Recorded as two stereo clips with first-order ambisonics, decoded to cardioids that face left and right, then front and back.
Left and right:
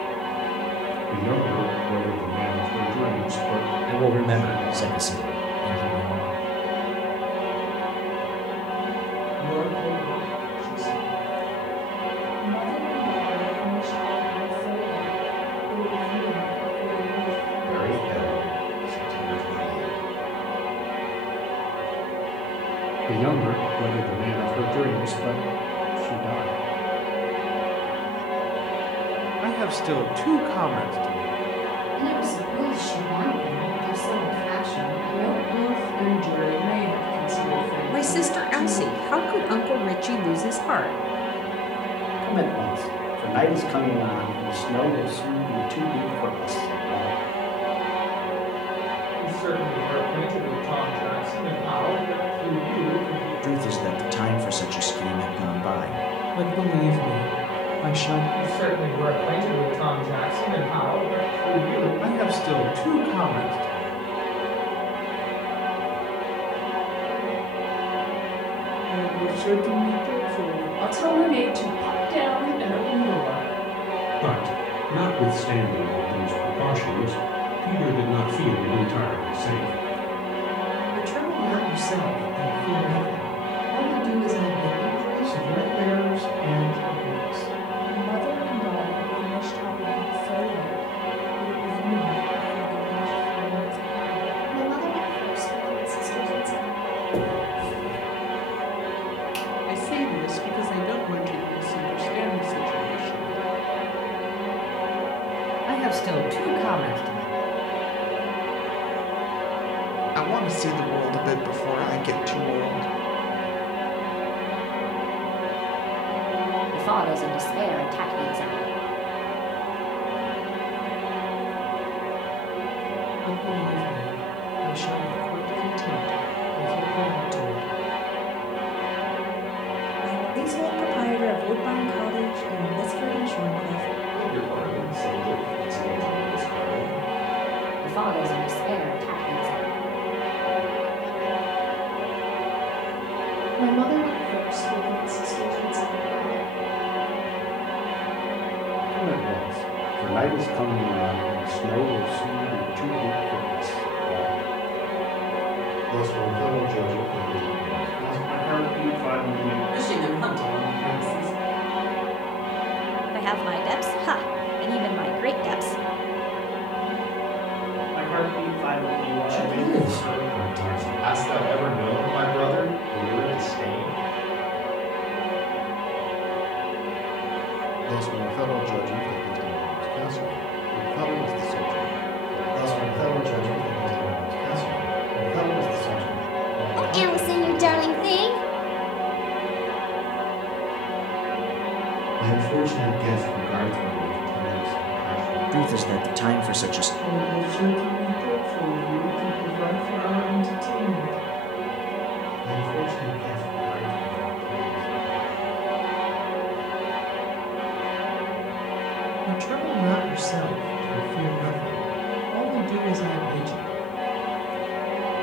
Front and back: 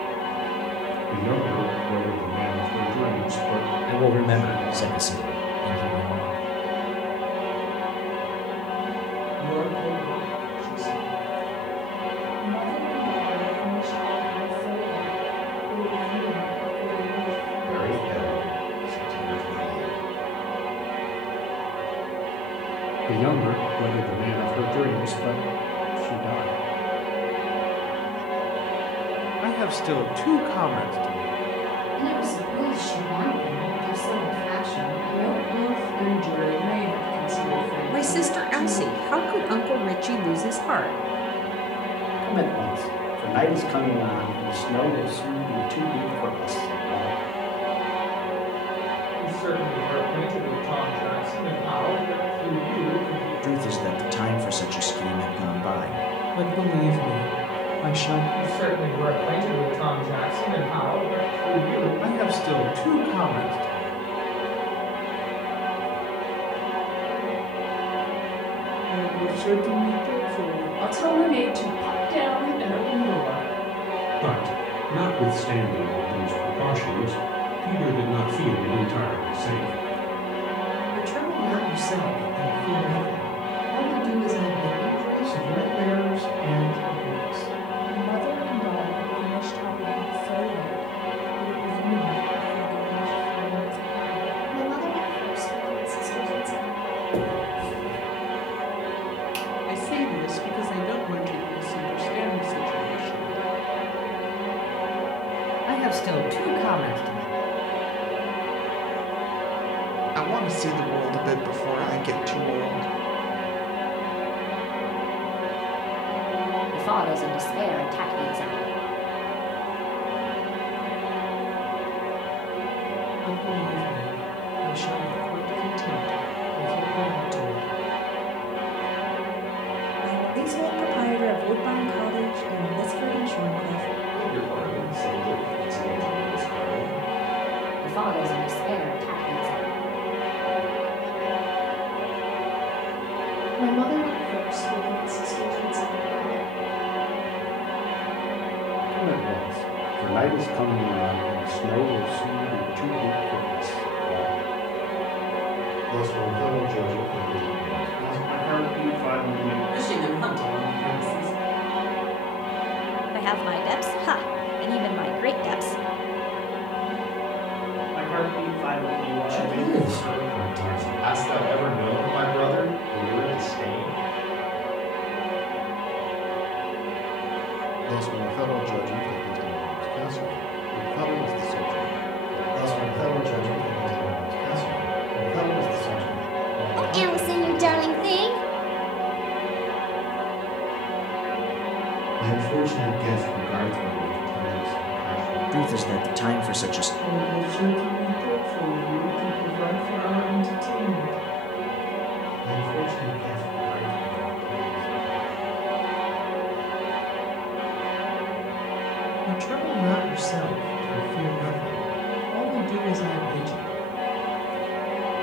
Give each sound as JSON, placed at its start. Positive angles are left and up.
{"t": 1.1, "sound": "a man speaking", "azimuth_deg": -130, "distance_m": 1.9}
{"t": 3.9, "sound": "a man speaking", "azimuth_deg": -20, "distance_m": 0.7}
{"t": 9.4, "sound": "a man speaking", "azimuth_deg": -175, "distance_m": 1.2}
{"t": 12.4, "sound": "a woman speaking", "azimuth_deg": -110, "distance_m": 4.0}
{"t": 17.7, "sound": "a man speaking", "azimuth_deg": -115, "distance_m": 3.0}
{"t": 23.1, "sound": "a man speaking", "azimuth_deg": 5, "distance_m": 0.8}
{"t": 29.4, "sound": "a man speaking", "azimuth_deg": -30, "distance_m": 0.5}
{"t": 32.0, "sound": "a woman speaking", "azimuth_deg": -125, "distance_m": 3.0}
{"t": 35.5, "sound": "a woman speaking", "azimuth_deg": 90, "distance_m": 1.3}
{"t": 37.9, "sound": "a woman speaking", "azimuth_deg": 125, "distance_m": 0.5}
{"t": 42.2, "sound": "a man speaking", "azimuth_deg": 50, "distance_m": 1.3}
{"t": 49.2, "sound": "a woman speaking", "azimuth_deg": -125, "distance_m": 2.0}
{"t": 53.4, "sound": "a man speaking", "azimuth_deg": 50, "distance_m": 0.8}
{"t": 56.4, "sound": "a woman speaking", "azimuth_deg": 35, "distance_m": 0.8}
{"t": 58.3, "sound": "a woman speaking", "azimuth_deg": -125, "distance_m": 3.5}
{"t": 62.0, "sound": "a man speaking", "azimuth_deg": 50, "distance_m": 1.0}
{"t": 68.9, "sound": "a woman speaking", "azimuth_deg": -150, "distance_m": 1.5}
{"t": 70.8, "sound": "a woman speaking", "azimuth_deg": -130, "distance_m": 3.5}
{"t": 74.2, "sound": "a man speaking", "azimuth_deg": 115, "distance_m": 1.2}
{"t": 80.9, "sound": "a woman speaking", "azimuth_deg": -120, "distance_m": 3.0}
{"t": 84.8, "sound": "a man speaking", "azimuth_deg": -125, "distance_m": 3.5}
{"t": 88.0, "sound": "a woman speaking", "azimuth_deg": 10, "distance_m": 1.1}
{"t": 94.5, "sound": "a woman speaking", "azimuth_deg": -100, "distance_m": 2.5}
{"t": 97.1, "sound": "a finger snap", "azimuth_deg": -175, "distance_m": 1.6}
{"t": 99.7, "sound": "a woman speaking", "azimuth_deg": 50, "distance_m": 0.9}
{"t": 105.7, "sound": "a man speaking", "azimuth_deg": 5, "distance_m": 1.0}
{"t": 110.2, "sound": "a woman speaking", "azimuth_deg": 120, "distance_m": 0.6}
{"t": 116.7, "sound": "a woman speaking", "azimuth_deg": -65, "distance_m": 0.7}
{"t": 123.2, "sound": "a woman speaking", "azimuth_deg": 60, "distance_m": 0.9}
{"t": 130.0, "sound": "a woman speaking", "azimuth_deg": 165, "distance_m": 1.1}
{"t": 134.1, "sound": "a man speaking", "azimuth_deg": -130, "distance_m": 4.5}
{"t": 137.8, "sound": "a woman speaking", "azimuth_deg": -125, "distance_m": 1.7}
{"t": 143.6, "sound": "a woman speaking", "azimuth_deg": -95, "distance_m": 0.9}
{"t": 148.9, "sound": "a man speaking", "azimuth_deg": 20, "distance_m": 0.7}
{"t": 155.9, "sound": "a man speaking", "azimuth_deg": -110, "distance_m": 4.5}
{"t": 158.3, "sound": "a man speaking", "azimuth_deg": 175, "distance_m": 1.8}
{"t": 159.7, "sound": "a woman speaking", "azimuth_deg": -135, "distance_m": 3.0}
{"t": 163.1, "sound": "a woman speaking", "azimuth_deg": -20, "distance_m": 0.5}
{"t": 167.9, "sound": "a man speaking", "azimuth_deg": -105, "distance_m": 2.5}
{"t": 169.3, "sound": "a man speaking", "azimuth_deg": -130, "distance_m": 3.5}
{"t": 171.0, "sound": "a man speaking", "azimuth_deg": -150, "distance_m": 2.5}
{"t": 177.9, "sound": "a man speaking", "azimuth_deg": 40, "distance_m": 0.7}
{"t": 182.5, "sound": "a man speaking", "azimuth_deg": -115, "distance_m": 2.5}
{"t": 186.8, "sound": "a woman speaking", "azimuth_deg": 125, "distance_m": 0.7}
{"t": 192.2, "sound": "a man speaking", "azimuth_deg": -120, "distance_m": 3.0}
{"t": 195.5, "sound": "a man speaking", "azimuth_deg": -85, "distance_m": 0.5}
{"t": 197.0, "sound": "a woman speaking", "azimuth_deg": -135, "distance_m": 4.0}
{"t": 202.4, "sound": "a man speaking", "azimuth_deg": -145, "distance_m": 2.5}
{"t": 209.3, "sound": "a woman speaking", "azimuth_deg": -80, "distance_m": 1.1}